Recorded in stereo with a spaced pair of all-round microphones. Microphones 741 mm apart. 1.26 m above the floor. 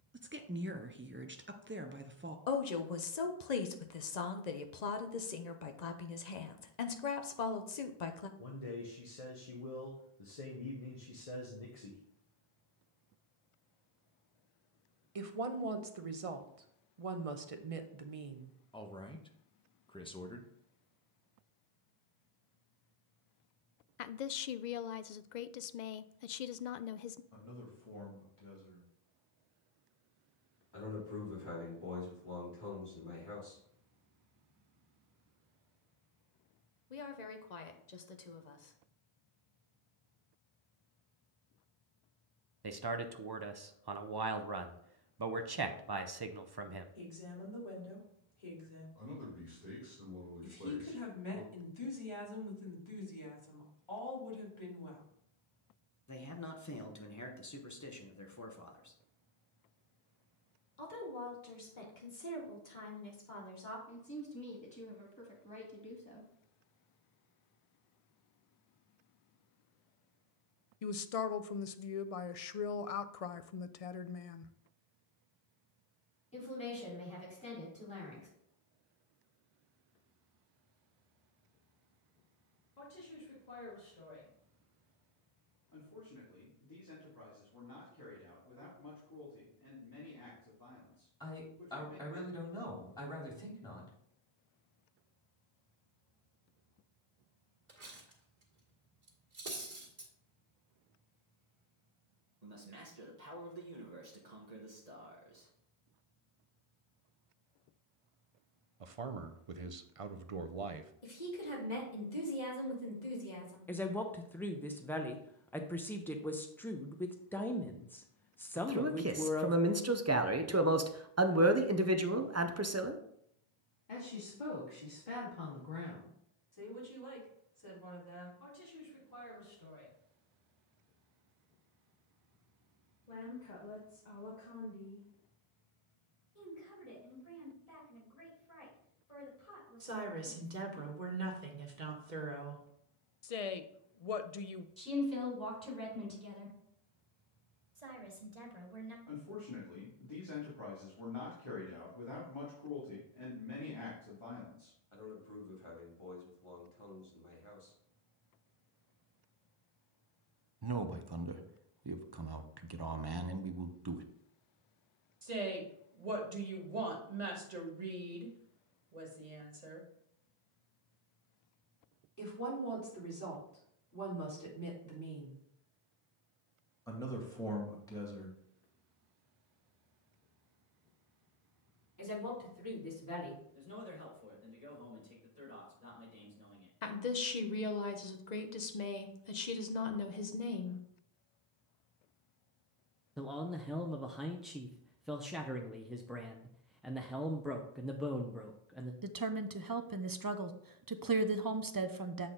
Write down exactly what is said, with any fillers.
Let's get nearer, he urged, up there by the fall. Ojo was so pleased with this song that he applauded the singer by clapping his hands, and Scraps followed suit by clapping. One day she says she will, the same evening she says Nixie. If one wants the result, one must admit the mean. All right, Chris ordered. At this she realizes with great dismay that she does not know his... Another form of desert. I don't approve of having boys with long tongues in my house. We are very quiet, just the two of us. They started toward us on a wild run, but were checked by a signal from him. He examined the window. He examined... Another beefsteak similarly placed. If he could have met enthusiasm with enthusiasm, all would have been well. They had not failed to inherit the superstition of their forefathers. Although Walter spent considerable time in his father's office, it seems to me that you have a perfect right to do so. He was startled from this view by a shrill outcry from the tattered man. Inflammation may have extended to larynx. What tissues require restoring? Unfortunately, these enterprises were not carried out without much cruelty and many acts of violence. I, I, I really don't know. I rather think not. We must master the power of the universe to conquer the stars. A farmer with his out-of-door life. If he could have met enthusiasm with enthusiasm. As I walked through this valley, I perceived it was strewed with diamonds. Some Through a kiss were from a minstrel's gallery to a most unworthy individual, Aunt Priscilla? As she spoke, she spat upon the ground. Say what you like, said one of them. Our tissues require restoring. Lamb cutlets a la Condi. He uncovered it and ran back in a great fright, for the pot was... Cyrus and Deborah were nothing if not thorough. Say, what do you... She and Phil walked to Redmond together. Cyrus and Deborah were not... Unfortunately, these enterprises were not carried out without much cruelty and many acts of violence. I don't approve of having boys with long tongues in my house. No, by thunder. We have come out to get our man, and we will do it. Say, what do you want, Master Reed? Was the answer. If one wants the result, one must admit the mean. Another form of desert. As I walked through this valley, there's no other help for it than to go home and take the third ox without my dames knowing it. At this she realizes with great dismay that she does not know his name. Till on the helm of a hind chief fell shatteringly his brand, and the helm broke, and the bone broke, and the... Determined to help in the struggle to clear the homestead from debt.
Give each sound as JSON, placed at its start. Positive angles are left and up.
{"t": 0.1, "sound": "a woman speaking", "side_deg": -20, "distance_m": 0.5}
{"t": 2.5, "sound": "a woman speaking", "side_deg": 65, "distance_m": 0.8}
{"t": 8.4, "sound": "a man speaking", "side_deg": 55, "distance_m": 1.1}
{"t": 15.2, "sound": "a woman speaking", "side_deg": -50, "distance_m": 0.8}
{"t": 18.7, "sound": "a man speaking", "side_deg": 5, "distance_m": 0.8}
{"t": 24.0, "sound": "a woman speaking", "side_deg": 75, "distance_m": 0.6}
{"t": 27.3, "sound": "a man speaking", "side_deg": 45, "distance_m": 2.5}
{"t": 30.7, "sound": "a man speaking", "side_deg": 30, "distance_m": 3.5}
{"t": 36.9, "sound": "a woman speaking", "side_deg": 65, "distance_m": 1.0}
{"t": 42.6, "sound": "a man speaking", "side_deg": -35, "distance_m": 0.6}
{"t": 47.0, "sound": "a woman speaking", "side_deg": 60, "distance_m": 3.0}
{"t": 49.0, "sound": "a man speaking", "side_deg": 60, "distance_m": 3.5}
{"t": 50.4, "sound": "a woman speaking", "side_deg": 40, "distance_m": 2.0}
{"t": 56.1, "sound": "a man speaking", "side_deg": 25, "distance_m": 1.1}
{"t": 60.8, "sound": "a woman speaking", "side_deg": 85, "distance_m": 2.0}
{"t": 63.9, "sound": "a woman speaking", "side_deg": 10, "distance_m": 2.5}
{"t": 70.8, "sound": "a man speaking", "side_deg": 55, "distance_m": 0.6}
{"t": 76.3, "sound": "a woman speaking", "side_deg": 10, "distance_m": 4.0}
{"t": 82.8, "sound": "a woman speaking", "side_deg": 65, "distance_m": 2.0}
{"t": 85.7, "sound": "a man speaking", "side_deg": 25, "distance_m": 2.5}
{"t": 91.2, "sound": "a man speaking", "side_deg": 5, "distance_m": 3.5}
{"t": 97.7, "sound": "cutlery clinking", "side_deg": -70, "distance_m": 1.9}
{"t": 102.4, "sound": "a man speaking", "side_deg": -60, "distance_m": 1.3}
{"t": 108.8, "sound": "a man speaking", "side_deg": -50, "distance_m": 0.7}
{"t": 111.0, "sound": "a woman speaking", "side_deg": 70, "distance_m": 2.5}
{"t": 113.7, "sound": "a woman speaking", "side_deg": 5, "distance_m": 0.8}
{"t": 118.6, "sound": "a man speaking", "side_deg": -25, "distance_m": 0.6}
{"t": 123.9, "sound": "a woman speaking", "side_deg": 80, "distance_m": 2.0}
{"t": 126.5, "sound": "a woman speaking", "side_deg": 30, "distance_m": 4.0}
{"t": 128.4, "sound": "a woman speaking", "side_deg": 60, "distance_m": 4.0}
{"t": 133.1, "sound": "a woman speaking", "side_deg": 65, "distance_m": 1.5}
{"t": 136.3, "sound": "a woman speaking", "side_deg": 55, "distance_m": 4.0}
{"t": 139.8, "sound": "a woman speaking", "side_deg": -75, "distance_m": 1.5}
{"t": 143.2, "sound": "a woman speaking", "side_deg": 55, "distance_m": 0.6}
{"t": 144.8, "sound": "a woman speaking", "side_deg": 5, "distance_m": 4.0}
{"t": 147.8, "sound": "a woman speaking", "side_deg": -60, "distance_m": 1.9}
{"t": 149.1, "sound": "a man speaking", "side_deg": 40, "distance_m": 2.0}
{"t": 154.9, "sound": "a man speaking", "side_deg": 40, "distance_m": 2.0}
{"t": 160.6, "sound": "a man speaking", "side_deg": -35, "distance_m": 0.6}
{"t": 165.2, "sound": "a woman speaking", "side_deg": -60, "distance_m": 1.6}
{"t": 172.2, "sound": "a woman speaking", "side_deg": 25, "distance_m": 4.0}
{"t": 176.9, "sound": "a man speaking", "side_deg": 5, "distance_m": 2.0}
{"t": 182.0, "sound": "a woman speaking", "side_deg": 25, "distance_m": 3.5}
{"t": 183.5, "sound": "a man speaking", "side_deg": 50, "distance_m": 4.0}
{"t": 186.8, "sound": "a woman speaking", "side_deg": 65, "distance_m": 1.0}
{"t": 193.2, "sound": "a man speaking", "side_deg": 0, "distance_m": 0.6}
{"t": 199.0, "sound": "a woman speaking", "side_deg": -30, "distance_m": 0.5}